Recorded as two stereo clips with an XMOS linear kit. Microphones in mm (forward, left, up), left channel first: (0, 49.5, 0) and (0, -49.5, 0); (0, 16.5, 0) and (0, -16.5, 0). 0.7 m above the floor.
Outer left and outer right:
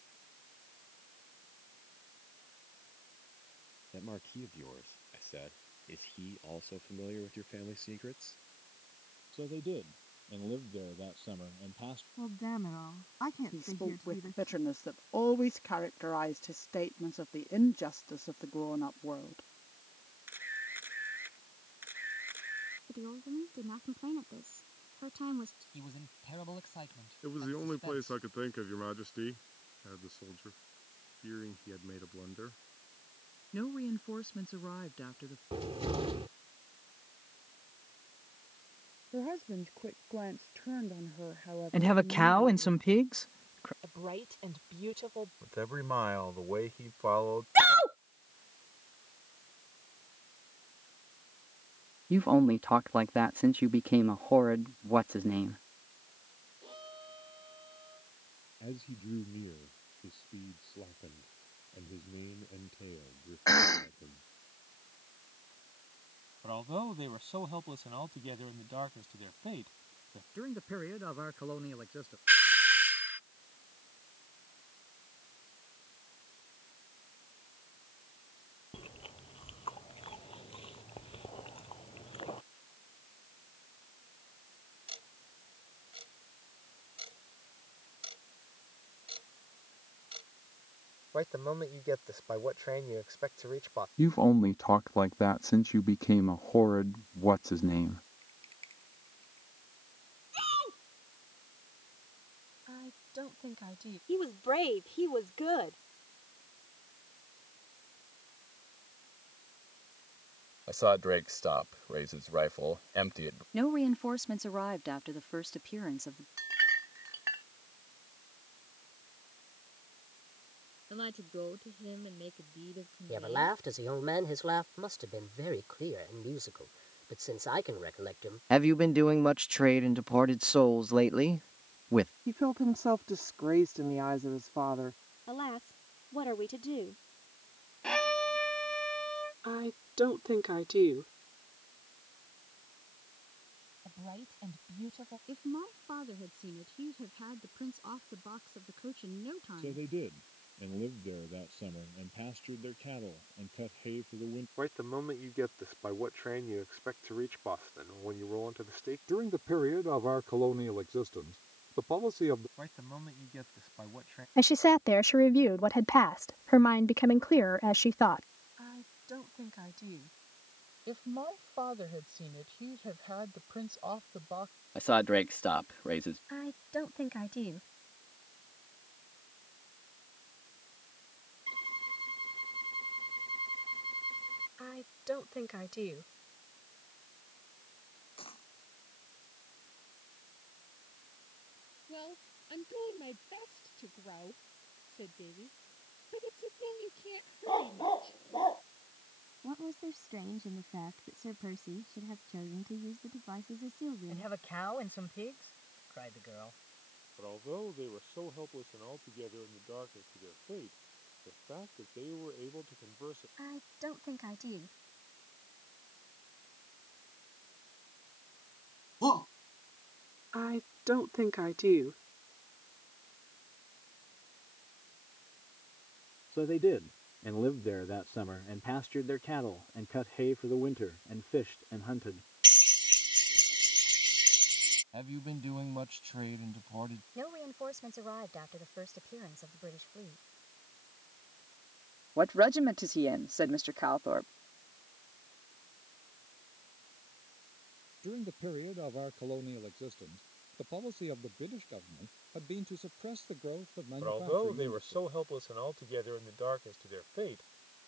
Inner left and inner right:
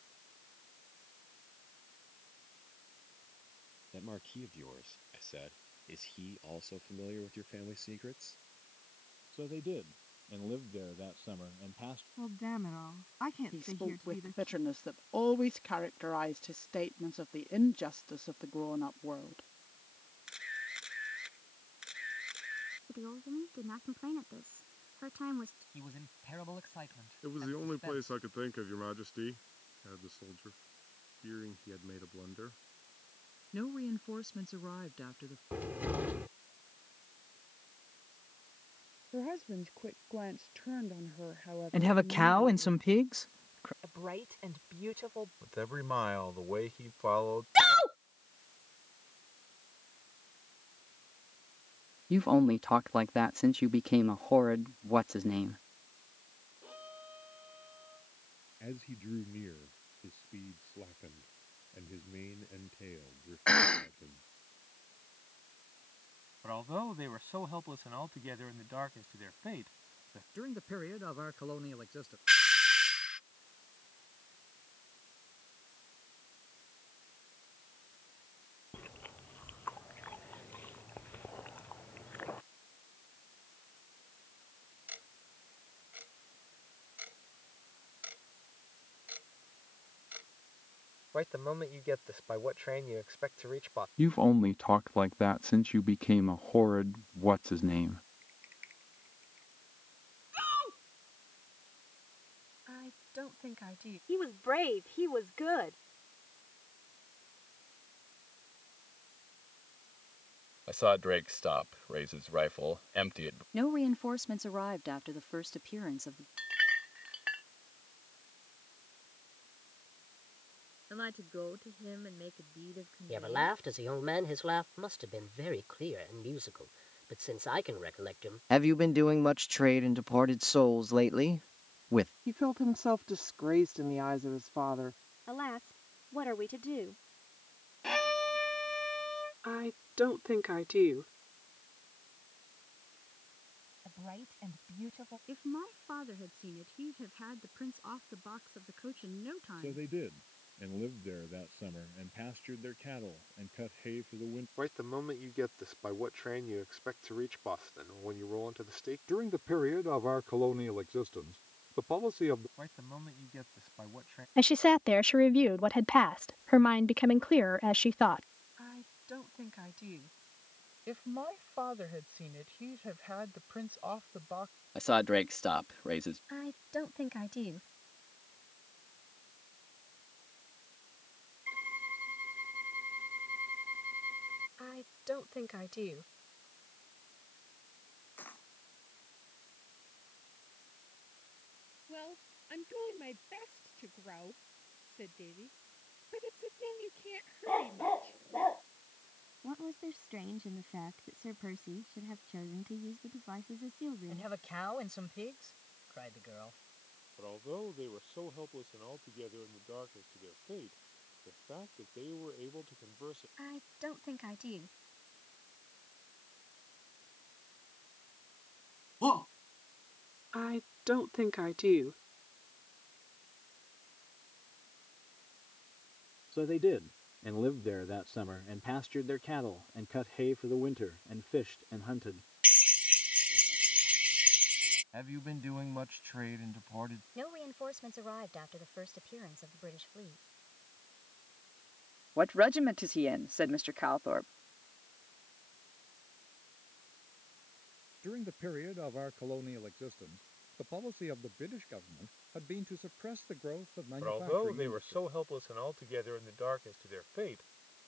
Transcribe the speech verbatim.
"That Marquis of yours," I said, "is he also familiar with your family secrets?" So they did, and lived there that summer and passed... Well, damn it all. I can't he stay here to with the bitterness that always characterized his statements of the injustice of the grown-up world. The old woman did not complain at this. Her time was... He was in terrible excitement. It was the only suspense. place I could think of, Your Majesty, added the soldier, fearing he had made a blunder. No reinforcements arrived after the... Her husband's quick glance turned on her, however... And have a cow and some pigs? A bright and beautiful... With every mile, the way he followed... No! You've only talked like that since you became a horrid what's-his-name. As he drew near, his speed slackened, and his mane and tail drifted beside him. But although they were so helpless and altogether in the dark as to their fate, the during the period of our colonial existence... Right the moment you get this, by what train you expect to reach Boston. You've only talked like that since you became a horrid what's-his-name. No! I don't think I do. He was brave. He was good. I saw Drake stop, raise his rifle, empty it. No reinforcements arrived after the first appearance of the... Am I to go to him and make a deed of conveyance? He ever laughed as a young man? His laugh must have been very clear and musical. But since I can recollect him... Have you been doing much trade in departed souls lately? With... He felt himself disgraced in the eyes of his father. Alas, what are we to do? I don't think I do. A bright and beautiful... If my father had seen it, he'd have had the prince off the box of the coach in no time. So they did, and lived there that summer, and pastured their cattle, and cut hay for the winter. Right the moment you get this, by what train you expect to reach Boston, when you roll into the state... During the period of our colonial existence, the policy of the... Right the moment you get this, by what train... As she sat there, she reviewed what had passed, her mind becoming clearer as she thought. I don't think I do. If my father had seen it, he'd have had the prince off the box... I saw Drake stop, raise his... I don't think I do. I don't think I do. Well, I'm doing my best to grow, said Davy. But it's a thing you can't hurry much. What was there strange in the fact that Sir Percy should have chosen to use the device as a field reel? And have a cow and some pigs? Cried the girl. But although they were so helpless and altogether in the dark as to their fate, the fact that they were able to converse... I don't think I do. Whoa! I don't think I do. So they did, and lived there that summer, and pastured their cattle, and cut hay for the winter, and fished and hunted. Have you been doing much trade in departed... No reinforcements arrived after the first appearance of the British fleet. What regiment is he in? Said Mister Calthorpe. During the period of our colonial existence, the policy of the British government had been to suppress the growth of manufacturing... But although they were so helpless and altogether in the dark as to their fate,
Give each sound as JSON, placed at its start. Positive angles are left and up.
{"t": 3.9, "sound": "a man speaking", "side_deg": 25}
{"t": 9.3, "sound": "a man speaking", "side_deg": -60}
{"t": 12.2, "sound": "a woman speaking", "side_deg": 35}
{"t": 13.5, "sound": "a woman speaking", "side_deg": 30}
{"t": 20.3, "sound": "a camera shutter", "side_deg": -20}
{"t": 22.9, "sound": "a woman speaking", "side_deg": -65}
{"t": 25.7, "sound": "a man speaking", "side_deg": 65}
{"t": 27.2, "sound": "a man speaking", "side_deg": 5}
{"t": 33.5, "sound": "a woman speaking", "side_deg": 10}
{"t": 35.5, "sound": "a cupboard door", "side_deg": -65}
{"t": 39.1, "sound": "a woman speaking", "side_deg": -25}
{"t": 41.7, "sound": "a man speaking", "side_deg": 5}
{"t": 43.8, "sound": "a woman speaking", "side_deg": -75}
{"t": 45.4, "sound": "a man speaking", "side_deg": -25}
{"t": 47.5, "sound": "a shout", "side_deg": -20}
{"t": 52.1, "sound": "a man speaking", "side_deg": -15}
{"t": 56.6, "sound": "a violin", "side_deg": -50}
{"t": 58.6, "sound": "a man speaking", "side_deg": 60}
{"t": 63.5, "sound": "a cough", "side_deg": 35}
{"t": 66.4, "sound": "a man speaking", "side_deg": -80}
{"t": 70.3, "sound": "a man speaking", "side_deg": -10}
{"t": 72.3, "sound": "a doorbell", "side_deg": -20}
{"t": 78.7, "sound": "chewing", "side_deg": 70}
{"t": 84.9, "sound": "ticking", "side_deg": -70}
{"t": 91.1, "sound": "a man speaking", "side_deg": -40}
{"t": 94.0, "sound": "a man speaking", "side_deg": 35}
{"t": 98.2, "sound": "a rattle", "side_deg": -75}
{"t": 100.3, "sound": "a shout", "side_deg": -75}
{"t": 102.7, "sound": "a woman speaking", "side_deg": -55}
{"t": 104.1, "sound": "a woman speaking", "side_deg": 70}
{"t": 110.7, "sound": "a man speaking", "side_deg": -40}
{"t": 113.5, "sound": "a woman speaking", "side_deg": 0}
{"t": 116.4, "sound": "a clink", "side_deg": -30}
{"t": 120.9, "sound": "a woman speaking", "side_deg": -85}
{"t": 123.1, "sound": "a man speaking", "side_deg": -40}
{"t": 128.5, "sound": "a man speaking", "side_deg": -10}
{"t": 132.3, "sound": "a woman speaking", "side_deg": -35}
{"t": 135.3, "sound": "a woman speaking", "side_deg": 65}
{"t": 137.8, "sound": "a violin", "side_deg": 5}
{"t": 139.4, "sound": "a woman speaking", "side_deg": -60}
{"t": 143.8, "sound": "a woman speaking", "side_deg": -60}
{"t": 145.3, "sound": "a woman speaking", "side_deg": -55}
{"t": 149.6, "sound": "a man speaking", "side_deg": -75}
{"t": 154.6, "sound": "a man speaking", "side_deg": -20}
{"t": 159.1, "sound": "a man speaking", "side_deg": -45}
{"t": 162.6, "sound": "a man speaking", "side_deg": -5}
{"t": 164.4, "sound": "a woman speaking", "side_deg": 30}
{"t": 168.6, "sound": "a woman speaking", "side_deg": -40}
{"t": 170.9, "sound": "a woman speaking", "side_deg": -55}
{"t": 174.8, "sound": "a man speaking", "side_deg": 15}
{"t": 176.3, "sound": "a woman speaking", "side_deg": 10}
{"t": 181.5, "sound": "a violin", "side_deg": -70}
{"t": 184.6, "sound": "a woman speaking", "side_deg": 0}
{"t": 188.2, "sound": "a dropped coin", "side_deg": 65}
{"t": 191.9, "sound": "a woman speaking", "side_deg": 55}
{"t": 197.5, "sound": "a dog barking", "side_deg": 50}
{"t": 199.4, "sound": "a woman speaking", "side_deg": -40}
{"t": 204.1, "sound": "a man speaking", "side_deg": 20}
{"t": 207.2, "sound": "a man speaking", "side_deg": -20}
{"t": 213.4, "sound": "a woman speaking", "side_deg": -35}
{"t": 219.0, "sound": "a shout", "side_deg": 45}
{"t": 220.3, "sound": "a woman speaking", "side_deg": -30}
{"t": 226.3, "sound": "a man speaking", "side_deg": 25}
{"t": 232.4, "sound": "a drill", "side_deg": -45}
{"t": 234.9, "sound": "a man speaking", "side_deg": -75}
{"t": 237.2, "sound": "a woman speaking", "side_deg": -30}
{"t": 242.2, "sound": "a woman speaking", "side_deg": -45}
{"t": 248.0, "sound": "a man speaking", "side_deg": -75}
{"t": 254.0, "sound": "a man speaking", "side_deg": -60}